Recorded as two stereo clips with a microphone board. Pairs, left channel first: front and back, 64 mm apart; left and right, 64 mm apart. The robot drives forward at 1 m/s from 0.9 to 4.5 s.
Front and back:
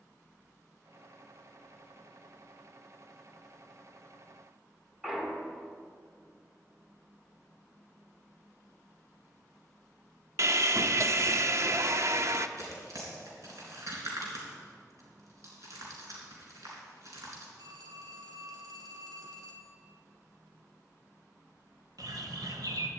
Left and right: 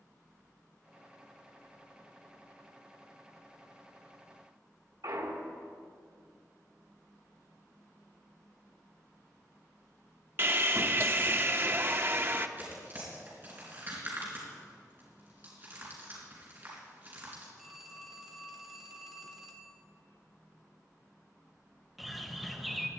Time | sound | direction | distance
5.0 | a clunk | 100° right | 1.5 m
10.4 | sawing | 140° right | 0.6 m
12.6 | tearing paper | 145° right | 3.5 m
17.6 | a phone ringing | 175° right | 2 m
22.0 | a bird | straight behind | 1.3 m